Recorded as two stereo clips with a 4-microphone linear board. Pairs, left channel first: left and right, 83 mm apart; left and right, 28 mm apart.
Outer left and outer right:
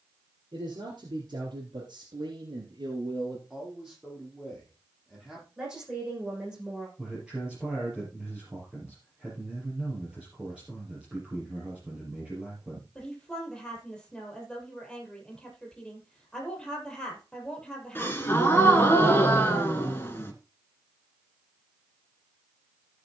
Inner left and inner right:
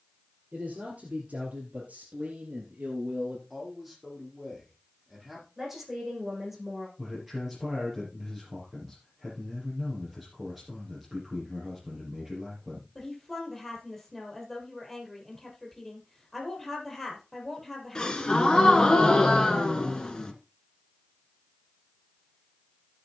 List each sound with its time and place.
0.5 s a man speaking: 60° right (ahead or behind), 4 m; by 3.4 s 55° right (ahead or behind), 2.5 m
3.5 s a man speaking: 10° right (ahead or behind), 6 m
5.6 s a woman speaking: 10° right (ahead or behind), 7.5 m
7.0 s a man speaking: 15° right (ahead or behind), 4.5 m
12.9 s a woman speaking: 10° left (ahead or behind), 4.5 m
17.9 s a gasp: 30° left (ahead or behind), 1.9 m